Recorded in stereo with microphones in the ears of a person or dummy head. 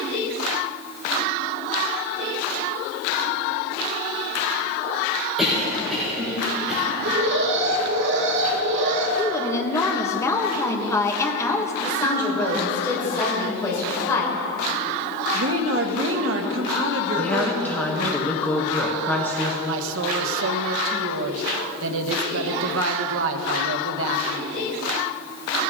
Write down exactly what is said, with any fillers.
Pie and Alice Cassandra Rose did suddenly hoist her pie. Reynard, Reynard, come out of your... We haven't time to look over your crisis. My soul is so near to yours that it is but a divided life I know without you.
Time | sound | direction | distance
5.4 | a cough | 5° right (ahead or behind) | 4.5 m
7.0 | an alarm | 70° right (ahead or behind) | 1.9 m
9.2 | a woman speaking | 15° left (ahead or behind) | 1.4 m
11.8 | a woman speaking | 15° left (ahead or behind) | 4.5 m
15.3 | a woman speaking | 65° right (ahead or behind) | 1.1 m
17.2 | a woman speaking | 5° left (ahead or behind) | 1.2 m
19.6 | a woman speaking | 80° right | 1.0 m